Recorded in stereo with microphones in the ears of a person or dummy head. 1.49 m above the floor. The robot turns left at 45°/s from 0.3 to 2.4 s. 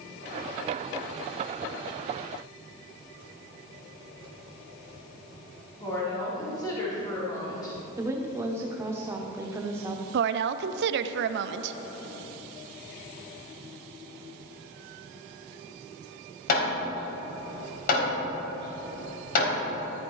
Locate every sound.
5.8 s a woman speaking: 20° left (ahead or behind), 4 m
8.0 s a woman speaking: 15° right (ahead or behind), 1.1 m
10.1 s a woman speaking: 65° right (ahead or behind), 0.6 m
16.5 s hammering: 50° left (ahead or behind), 4 m